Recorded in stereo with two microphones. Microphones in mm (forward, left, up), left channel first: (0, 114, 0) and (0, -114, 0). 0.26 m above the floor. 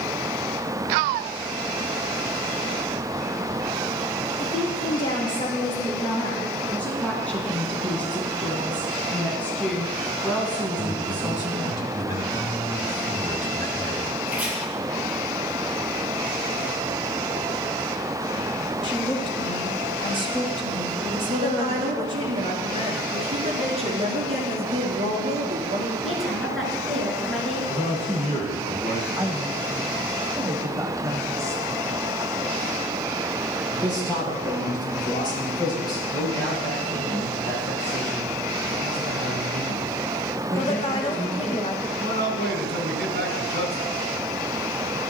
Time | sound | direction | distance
4.4 | a woman speaking | 20° left (ahead or behind) | 5 m
6.7 | a woman speaking | 5° left (ahead or behind) | 2.5 m
10.8 | a man speaking | 20° left (ahead or behind) | 1.8 m
14.3 | chopping | 5° right (ahead or behind) | 4 m
18.8 | a woman speaking | 20° left (ahead or behind) | 1.1 m
21.3 | a woman speaking | 25° right (ahead or behind) | 3.5 m
26.0 | a woman speaking | centre (ahead or behind) | 3.5 m
27.7 | a man speaking | 25° left (ahead or behind) | 1.7 m
29.2 | a woman speaking | 15° right (ahead or behind) | 1.0 m
33.7 | a man speaking | 20° left (ahead or behind) | 5 m
36.1 | a man speaking | 15° left (ahead or behind) | 6.5 m
40.6 | a woman speaking | 25° left (ahead or behind) | 1.1 m
42.0 | a man speaking | 50° right (ahead or behind) | 2.5 m